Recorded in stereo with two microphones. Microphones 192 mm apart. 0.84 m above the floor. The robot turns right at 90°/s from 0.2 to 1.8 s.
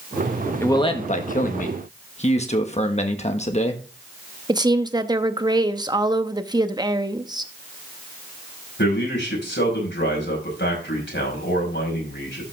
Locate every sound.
0.6 s a man speaking: 15° left, 1.2 m; by 3.8 s 125° left, 1.2 m
4.5 s a woman speaking: 20° right (ahead or behind), 0.8 m
8.8 s a man speaking: 80° left, 5 m